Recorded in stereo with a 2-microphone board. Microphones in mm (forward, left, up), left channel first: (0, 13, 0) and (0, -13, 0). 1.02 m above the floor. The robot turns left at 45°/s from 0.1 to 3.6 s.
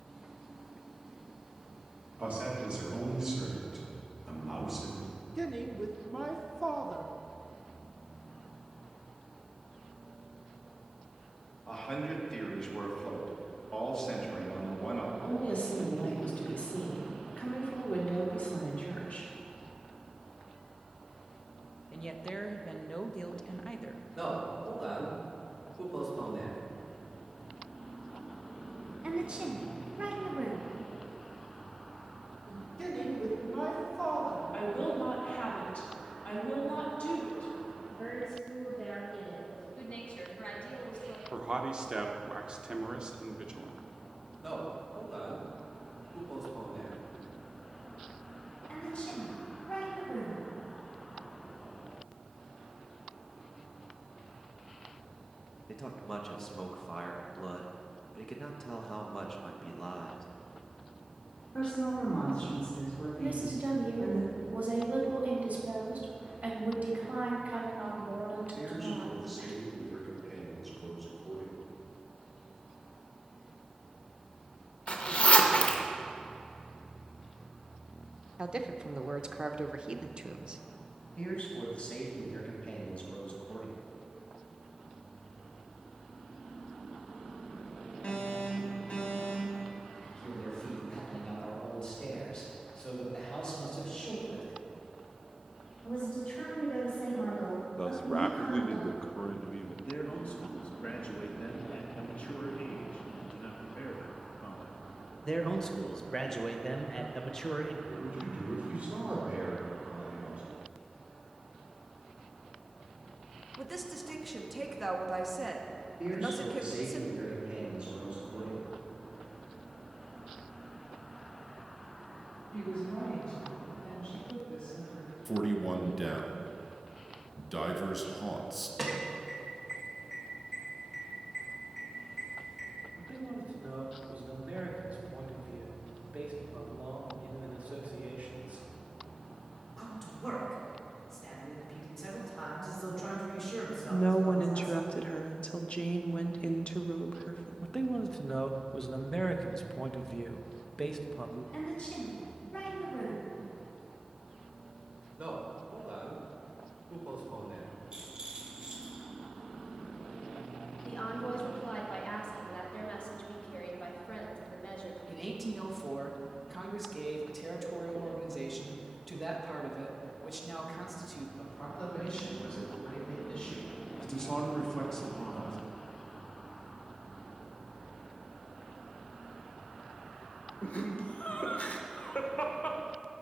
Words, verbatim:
Was etwas herumswirrt am Mausen. Beginning with my father. A hundred theories were afloat, all centering on one of them. Only a single light was to be seen, coming from a window beside the church. And yet there had been no guilt in either. No, hold on. Who postponed that? And the chimney, right in the room. Beginning with my father. I will not have it. I will not do it. Birds flew therein. Good natured, her ideal was joy. Her haughty step waxed timorous and vigilant. No, hold on. Who postponed that? And the chimney, right in the room. They talked much of smoke, fire, and blood, but he could not tell how much might be lies. Personal remonstrances were made. Missus W. was a little indisposed and would decline coming on board until tomorrow. Here's what the state of your companions goes according. How different from the words carved over heathen tombs. Here's where the safety of your companions grows according. So that the house must have shaken. It was determined to go to Saint Margot. Thus rapidly did the courage of evil. Their own schools graduate them at a mature age and do not prepare them for combat. Their own schools graduate them at a mature age. What would you do if you saw a bear? With this distinction, take thou what I said. Here's thus it gives consider. He was right, and she put this in her. Forty-one down. Divers haunts. I wanted to know was an American's point of view, based upon long intimate associations. Come to work. Stanley repeated several times as though trying to reassure himself. No one interrupted her until Jane went in to robe her. What they wanted to know was an American's point of view, based upon. And the chimney. No, hold on. Who postponed that? The envoys replied by asking that their message be carried by friends of the measure. In eighteen oh four, Congress gave a territorial organization to that part of it which now constitutes a proclamation was a greatly issue. As this honor reflects upon us.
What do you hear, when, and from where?
2.2 s a man speaking: 105° right, 2.5 m; by 4.9 s 170° right, 2.5 m
5.0 s a woman speaking: 15° left (ahead or behind), 0.5 m
11.7 s a man speaking: 25° left (ahead or behind), 1.5 m
15.2 s a woman speaking: 75° left (ahead or behind), 1.8 m
21.9 s a woman speaking: 25° left (ahead or behind), 0.6 m
24.1 s a man speaking: 5° right (ahead or behind), 2.5 m
29.0 s a woman speaking: 45° right (ahead or behind), 0.7 m
32.5 s a woman speaking: 25° left (ahead or behind), 2.5 m
34.5 s a woman speaking: 65° left (ahead or behind), 2 m
37.9 s a woman speaking: 20° left (ahead or behind), 1.2 m
39.8 s a woman speaking: 60° left (ahead or behind), 1.6 m
41.3 s a man speaking: 40° right (ahead or behind), 0.8 m
44.4 s a man speaking: 5° right (ahead or behind), 2 m
48.7 s a woman speaking: 55° left (ahead or behind), 2.5 m
55.7 s a man speaking: 20° left (ahead or behind), 0.7 m
61.5 s a woman speaking: 80° left, 2.5 m
63.2 s a woman speaking: 75° right (ahead or behind), 1.9 m
68.5 s a man speaking: 5° left (ahead or behind), 3 m
74.9 s a zipper: 60° left (ahead or behind), 0.7 m
78.4 s a man speaking: 35° right (ahead or behind), 0.5 m
81.2 s a man speaking: 55° left (ahead or behind), 1.5 m
88.0 s an alarm: 70° left (ahead or behind), 1.9 m
89.9 s a man speaking: 40° left (ahead or behind), 3 m
95.8 s a woman speaking: 85° left, 2 m
97.8 s a man speaking: 30° left (ahead or behind), 0.6 m
99.8 s a man speaking: 70° left (ahead or behind), 0.8 m
105.2 s a man speaking: 25° left (ahead or behind), 0.6 m
107.8 s a man speaking: 70° right (ahead or behind), 2.5 m
113.6 s a woman speaking: 5° right (ahead or behind), 0.9 m
116.0 s a man speaking: 50° right (ahead or behind), 1.8 m
122.5 s a woman speaking: 55° left (ahead or behind), 2.5 m
125.2 s a man speaking: 5° right (ahead or behind), 0.8 m
128.8 s an alarm: centre (ahead or behind), 1.6 m
133.0 s a man speaking: 70° right (ahead or behind), 1.6 m
139.8 s a man speaking: 15° left (ahead or behind), 3 m
143.9 s a woman speaking: 45° left (ahead or behind), 0.6 m
147.6 s a man speaking: 20° left (ahead or behind), 0.6 m
151.5 s a woman speaking: 55° left (ahead or behind), 2.5 m
155.2 s a man speaking: 65° right (ahead or behind), 1.5 m
157.9 s a rattle: 35° right (ahead or behind), 1.5 m
160.8 s a woman speaking: 50° left (ahead or behind), 1.4 m
165.1 s a man speaking: 5° left (ahead or behind), 1.3 m
171.4 s a man speaking: 45° left (ahead or behind), 3 m
174.0 s a man speaking: 25° left (ahead or behind), 1.5 m
180.6 s laughter: 65° left (ahead or behind), 0.9 m